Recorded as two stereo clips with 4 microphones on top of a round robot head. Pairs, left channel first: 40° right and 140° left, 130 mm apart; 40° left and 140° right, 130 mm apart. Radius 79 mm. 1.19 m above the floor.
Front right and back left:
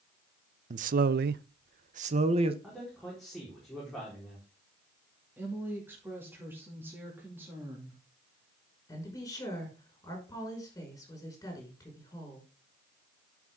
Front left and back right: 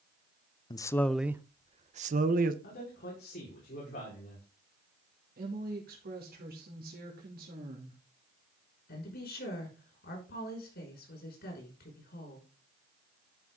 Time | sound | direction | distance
0.7 | a man speaking | 100° left | 0.6 m
2.6 | a man speaking | 50° left | 4 m
5.4 | a woman speaking | 145° right | 2.5 m
8.9 | a woman speaking | 30° left | 6 m